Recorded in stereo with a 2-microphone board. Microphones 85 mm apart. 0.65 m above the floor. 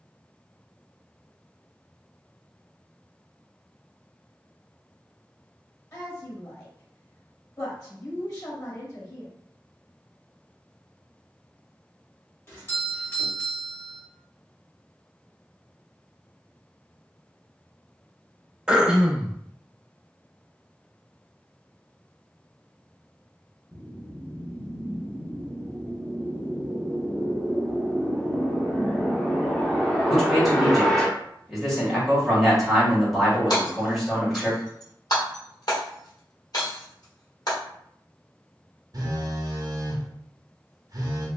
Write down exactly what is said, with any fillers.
As you like, but you shall not enter here. Which way to Egypt? Is this an echo from that time when the Bible was the cornerstone of church?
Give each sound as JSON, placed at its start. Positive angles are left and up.
{"t": 5.9, "sound": "a woman speaking", "side_deg": 40, "distance_m": 1.3}
{"t": 12.5, "sound": "a doorbell", "side_deg": 30, "distance_m": 1.4}
{"t": 18.7, "sound": "throat clearing", "side_deg": -10, "distance_m": 0.5}
{"t": 23.7, "sound": "a whoosh", "side_deg": 10, "distance_m": 0.6}
{"t": 30.1, "sound": "a man speaking", "side_deg": 0, "distance_m": 1.3}
{"t": 33.5, "sound": "hammering", "side_deg": 50, "distance_m": 1.1}
{"t": 38.9, "sound": "a phone buzzing", "side_deg": -50, "distance_m": 0.6}